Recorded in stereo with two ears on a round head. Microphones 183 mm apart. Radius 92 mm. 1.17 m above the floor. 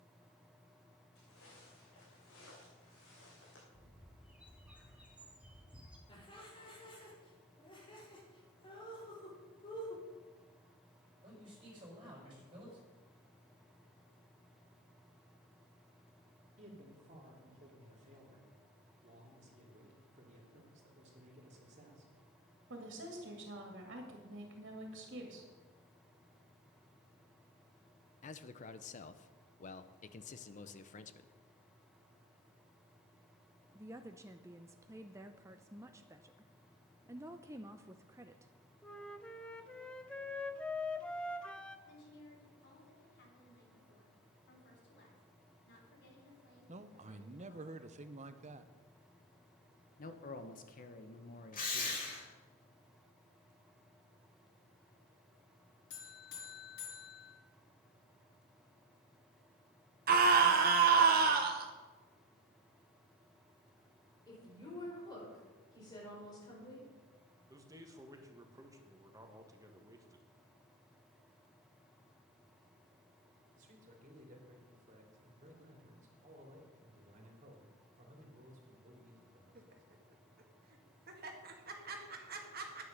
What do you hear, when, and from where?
1.1 s footsteps: 75° left (ahead or behind), 5.5 m; by 3.6 s 60° left (ahead or behind), 5 m
3.7 s a bird: 5° right (ahead or behind), 2.0 m
6.1 s laughter: 25° left (ahead or behind), 3.5 m
11.2 s a man speaking: 25° right (ahead or behind), 6.5 m
16.6 s a man speaking: 35° right (ahead or behind), 3 m
22.7 s a woman speaking: 65° right (ahead or behind), 2.5 m
28.2 s a man speaking: 35° left (ahead or behind), 0.6 m
33.8 s a woman speaking: 15° right (ahead or behind), 0.5 m
38.8 s a flute: 5° left (ahead or behind), 0.7 m
41.9 s a woman speaking: 60° left (ahead or behind), 4 m
46.7 s a man speaking: 35° right (ahead or behind), 0.8 m
50.0 s a man speaking: 40° left (ahead or behind), 1.1 m
51.5 s a drill: 45° left (ahead or behind), 2.5 m
55.9 s a buzzer: 65° left (ahead or behind), 5 m
60.1 s a scream: 45° right (ahead or behind), 0.8 m
64.3 s a woman speaking: 20° left (ahead or behind), 5 m
67.5 s a man speaking: 20° right (ahead or behind), 1.6 m
73.5 s a man speaking: 40° right (ahead or behind), 3 m
79.5 s laughter: 45° right (ahead or behind), 2.0 m